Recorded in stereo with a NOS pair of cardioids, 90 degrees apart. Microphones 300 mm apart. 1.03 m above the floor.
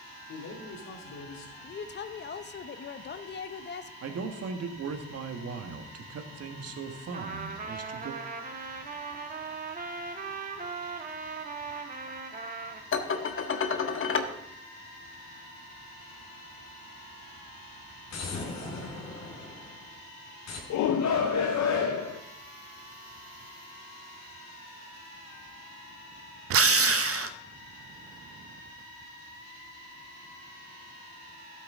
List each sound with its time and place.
0.3 s a man speaking: 65° left, 3 m
1.6 s a woman speaking: 35° left, 0.8 m
4.0 s a man speaking: 55° right, 1.5 m
7.1 s a trumpet: 30° right, 1.1 m
12.9 s dishes clattering: 45° left, 1.1 m
18.1 s an explosion: 65° left, 3.5 m
20.7 s a shout: 70° left, 0.5 m
26.5 s a drill: 50° right, 0.5 m